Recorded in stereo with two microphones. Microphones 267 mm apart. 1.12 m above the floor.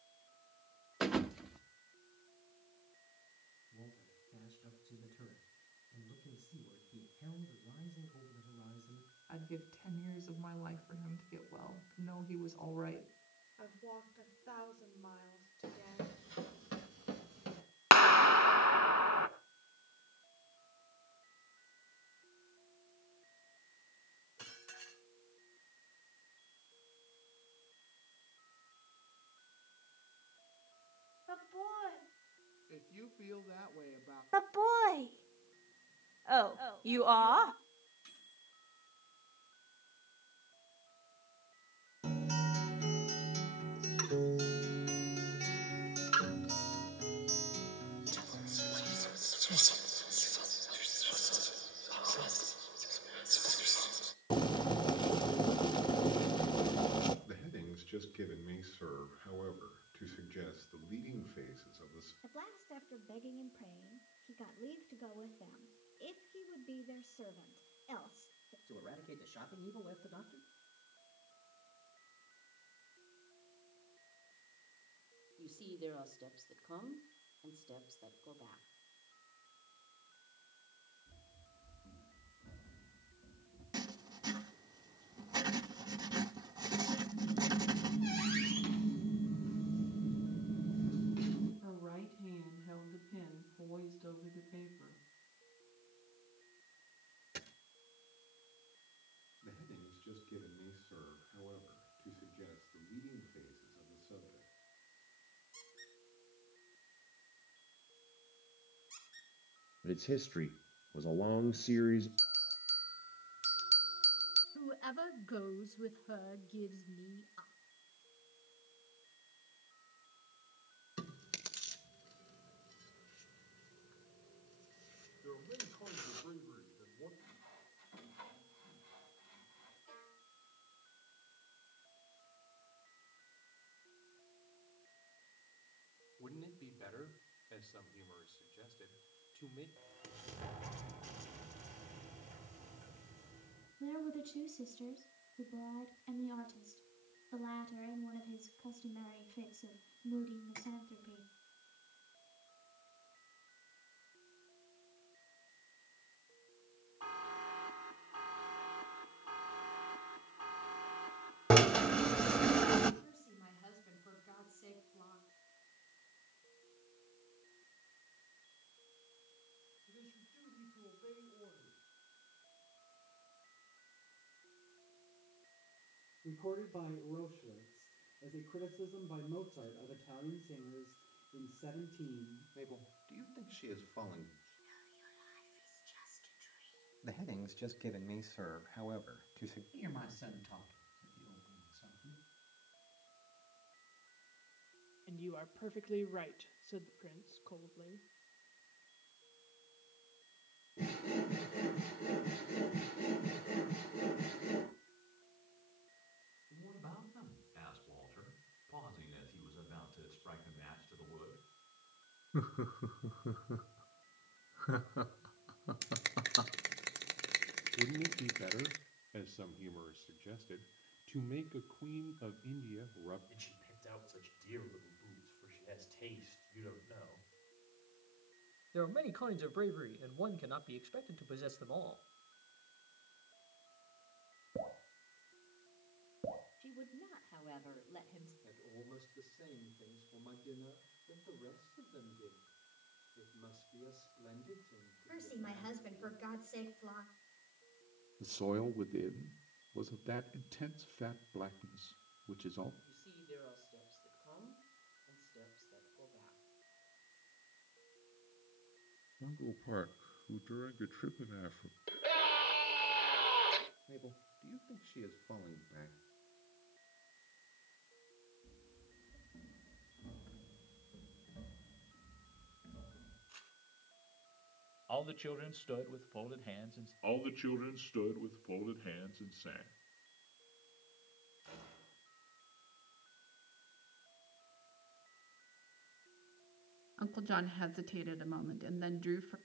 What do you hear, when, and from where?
1.0 s a thud: centre (ahead or behind), 0.8 m
3.7 s a man speaking: 40° left (ahead or behind), 7 m
9.3 s a woman speaking: 35° left (ahead or behind), 3 m
13.6 s a woman speaking: 40° left (ahead or behind), 4.5 m
15.6 s running footsteps: 35° left (ahead or behind), 2.5 m; by 17.6 s 65° left (ahead or behind), 2.5 m
17.9 s a clap: 80° left, 0.6 m
24.4 s dishes clattering: 55° left (ahead or behind), 7 m
31.3 s laughter: 65° left (ahead or behind), 7.5 m
32.7 s a woman speaking: 80° left, 1.4 m
34.3 s laughter: 10° right (ahead or behind), 0.5 m
38.0 s a microwave: 35° left (ahead or behind), 4.5 m
42.0 s a guitar: 25° right (ahead or behind), 2.5 m
48.1 s whispering: 50° right (ahead or behind), 0.9 m
54.3 s boiling: 15° left (ahead or behind), 0.8 m
57.2 s a man speaking: 65° left (ahead or behind), 4.5 m
62.2 s a woman speaking: 25° left (ahead or behind), 1.7 m
68.7 s a man speaking: 40° left (ahead or behind), 3 m
75.4 s a woman speaking: 20° right (ahead or behind), 2.5 m
81.1 s running footsteps: 80° left, 6 m
83.7 s writing: 15° right (ahead or behind), 0.6 m
87.1 s a squeak: 40° left (ahead or behind), 6 m
91.6 s a woman speaking: 75° left (ahead or behind), 8 m
97.3 s a dropped coin: 40° right (ahead or behind), 1.0 m
99.4 s a man speaking: 75° left (ahead or behind), 3 m
105.5 s a squeak: 30° left (ahead or behind), 3.5 m
109.8 s a man speaking: 40° left (ahead or behind), 0.6 m
112.2 s a bell: 25° right (ahead or behind), 0.8 m
114.5 s a woman speaking: 50° left (ahead or behind), 1.0 m
121.0 s chewing: 65° left (ahead or behind), 1.5 m
125.2 s a man speaking: 65° left (ahead or behind), 4.5 m
127.2 s sawing: 70° left (ahead or behind), 8 m
129.9 s a violin: 30° left (ahead or behind), 7 m
136.2 s a man speaking: 20° left (ahead or behind), 3 m
139.8 s an explosion: 25° right (ahead or behind), 3 m
143.8 s a woman speaking: 30° left (ahead or behind), 6.5 m
150.6 s tapping: 45° left (ahead or behind), 4 m
157.0 s a buzzer: 60° left (ahead or behind), 1.4 m
161.5 s a drill: 5° left (ahead or behind), 0.9 m
163.0 s a woman speaking: 30° left (ahead or behind), 7 m
169.9 s a man speaking: 70° left (ahead or behind), 8 m
176.2 s a man speaking: 25° left (ahead or behind), 3.5 m
182.6 s a man speaking: 25° left (ahead or behind), 3.5 m
184.4 s whispering: 65° left (ahead or behind), 5 m
187.0 s a man speaking: 10° left (ahead or behind), 1.2 m
189.7 s a man speaking: 35° left (ahead or behind), 8 m
195.1 s a woman speaking: 25° left (ahead or behind), 0.9 m
200.8 s sawing: 35° left (ahead or behind), 7 m
206.5 s a man speaking: 75° left (ahead or behind), 6.5 m
212.3 s laughter: 55° left (ahead or behind), 0.6 m
215.8 s a finger snap: 40° right (ahead or behind), 0.9 m
217.8 s a man speaking: 30° right (ahead or behind), 0.8 m
223.3 s a man speaking: 40° left (ahead or behind), 5.5 m
228.7 s a man speaking: 85° right, 0.7 m
234.6 s dripping: 45° right (ahead or behind), 2.5 m
236.6 s a woman speaking: 25° left (ahead or behind), 3 m
238.4 s a man speaking: 80° left, 7 m
245.1 s a woman speaking: 55° left (ahead or behind), 5.5 m
248.2 s a man speaking: 25° right (ahead or behind), 0.9 m
252.8 s a woman speaking: 75° left (ahead or behind), 4.5 m
259.2 s a man speaking: 50° left (ahead or behind), 0.6 m
261.9 s a scream: 35° left (ahead or behind), 7 m
263.9 s a man speaking: 50° left (ahead or behind), 1.1 m
268.4 s running footsteps: 65° left (ahead or behind), 9 m; by 273.2 s 40° left (ahead or behind), 6.5 m
273.3 s crumpling: 75° left (ahead or behind), 3 m
274.9 s a man speaking: 5° left (ahead or behind), 1.0 m
277.0 s a man speaking: 65° left (ahead or behind), 1.4 m
281.4 s a gunshot: 80° left, 3 m
287.0 s a woman speaking: 55° right (ahead or behind), 1.1 m